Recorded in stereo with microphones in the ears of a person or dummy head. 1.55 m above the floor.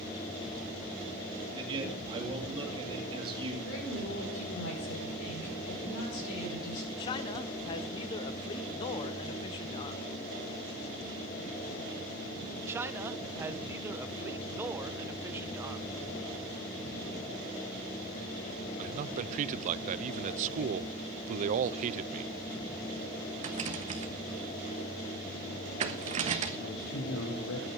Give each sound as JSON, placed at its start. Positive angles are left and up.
{"t": 1.5, "sound": "a man speaking", "side_deg": -25, "distance_m": 3.0}
{"t": 3.6, "sound": "a woman speaking", "side_deg": 75, "distance_m": 5.0}
{"t": 7.0, "sound": "a man speaking", "side_deg": 30, "distance_m": 0.5}
{"t": 12.7, "sound": "a man speaking", "side_deg": -10, "distance_m": 0.8}
{"t": 18.8, "sound": "a man speaking", "side_deg": -40, "distance_m": 0.6}
{"t": 23.4, "sound": "a rattle", "side_deg": -35, "distance_m": 1.3}
{"t": 26.6, "sound": "a man speaking", "side_deg": 70, "distance_m": 1.4}